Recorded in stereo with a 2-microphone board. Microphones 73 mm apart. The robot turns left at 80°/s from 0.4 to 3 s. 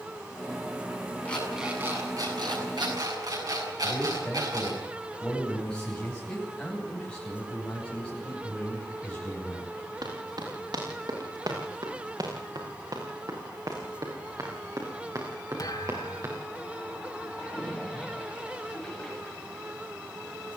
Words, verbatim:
Please, therefore, one of the most suggestive and interesting of the writings of the early Israelite.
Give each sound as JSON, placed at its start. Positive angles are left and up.
{"t": 1.2, "sound": "an alarm clock", "azimuth_deg": 20, "distance_m": 7.0}
{"t": 3.8, "sound": "a man speaking", "side_deg": 10, "distance_m": 10.0}
{"t": 10.0, "sound": "running footsteps", "side_deg": -80, "distance_m": 10.0}
{"t": 15.6, "sound": "a thud", "side_deg": 60, "distance_m": 3.0}
{"t": 17.4, "sound": "a splash", "side_deg": 5, "distance_m": 8.0}